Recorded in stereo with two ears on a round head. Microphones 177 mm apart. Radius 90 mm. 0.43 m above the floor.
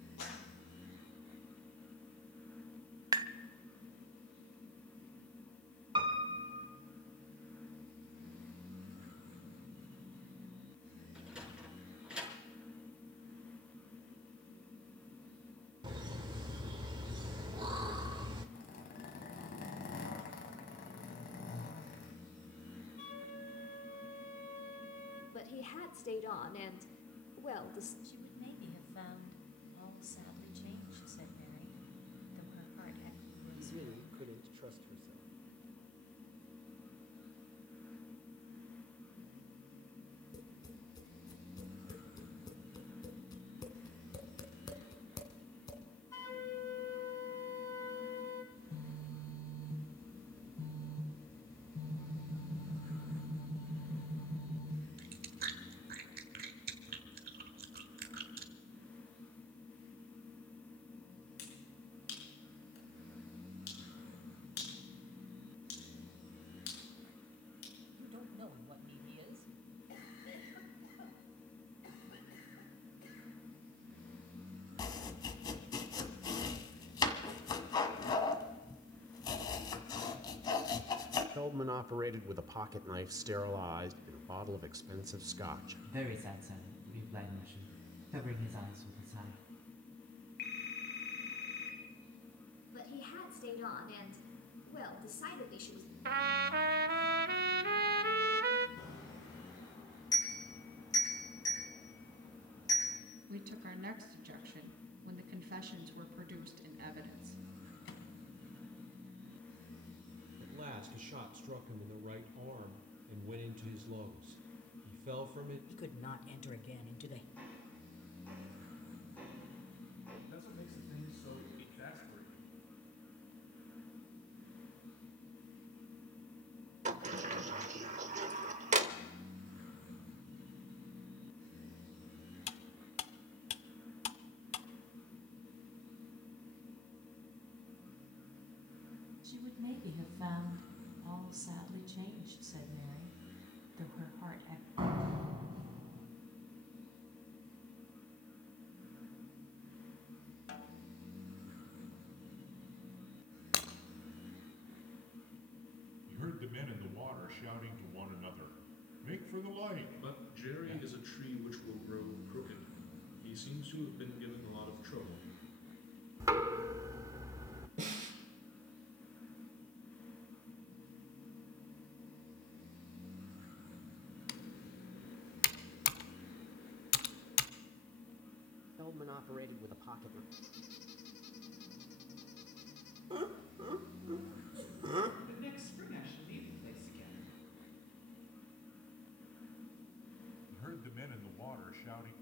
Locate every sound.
0.2 s a clap: 75° left (ahead or behind), 9 m
3.1 s tapping: 20° right (ahead or behind), 0.7 m
6.0 s a piano: 25° right (ahead or behind), 2.5 m
11.2 s a sliding door: 5° right (ahead or behind), 4.5 m
15.8 s laughter: 25° right (ahead or behind), 1.4 m
18.6 s a zipper: 55° left (ahead or behind), 3.5 m
23.0 s a flute: 45° left (ahead or behind), 4.5 m
25.3 s a woman speaking: 40° left (ahead or behind), 0.9 m
28.0 s a woman speaking: 60° left (ahead or behind), 2.5 m
33.5 s a man speaking: 30° right (ahead or behind), 1.1 m
40.3 s tapping: 25° left (ahead or behind), 2.5 m
46.1 s a flute: 20° left (ahead or behind), 4 m
48.5 s a phone buzzing: 20° left (ahead or behind), 4.5 m
55.0 s chewing: 50° right (ahead or behind), 1.4 m
61.4 s a finger snap: 60° left (ahead or behind), 6 m
68.0 s a man speaking: 35° right (ahead or behind), 2 m
69.9 s a cough: 60° left (ahead or behind), 2.5 m
74.8 s chopping: 20° left (ahead or behind), 1.6 m
81.3 s a man speaking: 20° right (ahead or behind), 0.8 m
85.8 s a man speaking: 15° right (ahead or behind), 2.5 m
90.4 s a phone ringing: 60° left (ahead or behind), 4.5 m
92.7 s a woman speaking: 55° left (ahead or behind), 4 m
96.0 s a trumpet: 55° right (ahead or behind), 0.6 m
98.8 s a bicycle bell: 20° left (ahead or behind), 7.5 m
103.3 s a woman speaking: 50° right (ahead or behind), 3 m
107.8 s a microwave: 70° left (ahead or behind), 2.5 m
110.4 s a man speaking: 45° right (ahead or behind), 1.5 m
115.7 s a man speaking: 40° left (ahead or behind), 1.7 m
117.3 s ticking: 10° left (ahead or behind), 7 m
120.3 s a man speaking: 65° left (ahead or behind), 3.5 m
126.8 s a sliding door: 40° right (ahead or behind), 1.0 m
132.5 s cutlery clinking: 35° left (ahead or behind), 0.5 m
139.2 s a woman speaking: 20° right (ahead or behind), 4 m
144.8 s a door slam: 30° right (ahead or behind), 3.5 m
150.5 s a snare drum: 55° left (ahead or behind), 2.0 m
153.5 s breaking glass: 55° left (ahead or behind), 1.0 m
156.1 s a man speaking: 40° right (ahead or behind), 3 m
160.0 s a man speaking: 80° left, 5.5 m
166.2 s knocking: 20° right (ahead or behind), 0.6 m
167.8 s a snare drum: 45° right (ahead or behind), 4.5 m
174.3 s typing on a keyboard: 55° left (ahead or behind), 0.7 m
178.8 s a man speaking: 20° right (ahead or behind), 0.8 m
180.3 s a squeak: 60° left (ahead or behind), 1.6 m
183.1 s laughter: 30° right (ahead or behind), 1.5 m
185.3 s a woman speaking: 60° left (ahead or behind), 10 m
190.5 s a man speaking: 15° left (ahead or behind), 2 m